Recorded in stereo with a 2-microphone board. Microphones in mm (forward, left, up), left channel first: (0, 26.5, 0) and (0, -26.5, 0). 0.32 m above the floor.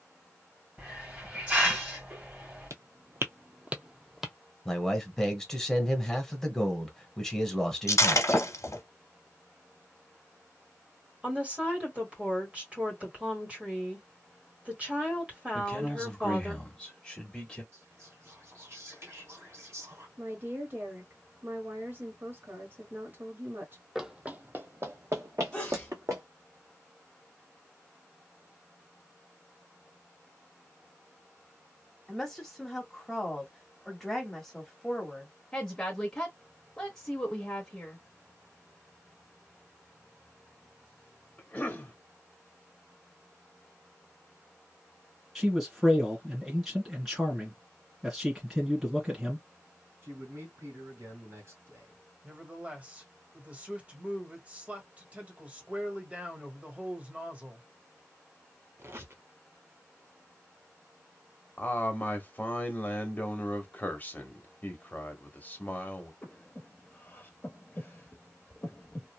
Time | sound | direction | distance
0.8 | a hiss | 25° right (ahead or behind) | 1.6 m
2.7 | footsteps | 70° right (ahead or behind) | 0.6 m
4.7 | a man speaking | 10° left (ahead or behind) | 1.0 m
7.9 | breaking glass | 65° left (ahead or behind) | 1.0 m
11.2 | a woman speaking | 25° right (ahead or behind) | 1.4 m
15.5 | a man speaking | 15° left (ahead or behind) | 1.5 m
17.7 | whispering | 55° right (ahead or behind) | 2 m
20.2 | a woman speaking | 40° right (ahead or behind) | 1.1 m
23.9 | running footsteps | 5° right (ahead or behind) | 0.5 m
25.5 | a sneeze | 10° left (ahead or behind) | 1.3 m
32.1 | a woman speaking | 5° left (ahead or behind) | 1.2 m
35.5 | a woman speaking | 10° left (ahead or behind) | 0.9 m
41.4 | a cough | 25° left (ahead or behind) | 1.0 m
45.4 | a man speaking | 10° right (ahead or behind) | 1.4 m
50.0 | a man speaking | 50° right (ahead or behind) | 1.8 m
52.2 | a man speaking | 25° right (ahead or behind) | 1.2 m
58.8 | a squeak | 50° right (ahead or behind) | 0.7 m
61.6 | a man speaking | 35° left (ahead or behind) | 1.0 m
66.2 | breathing | 30° left (ahead or behind) | 1.0 m